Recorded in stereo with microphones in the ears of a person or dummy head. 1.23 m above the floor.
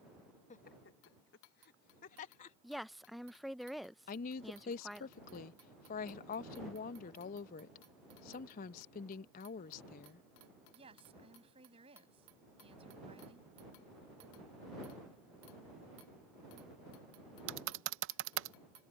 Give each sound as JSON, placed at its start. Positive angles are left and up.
{"t": 0.5, "sound": "laughter", "side_deg": 35}
{"t": 2.6, "sound": "a woman speaking", "side_deg": -5}
{"t": 4.1, "sound": "a woman speaking", "side_deg": 55}
{"t": 10.7, "sound": "a woman speaking", "side_deg": -30}
{"t": 17.5, "sound": "typing on a keyboard", "side_deg": -70}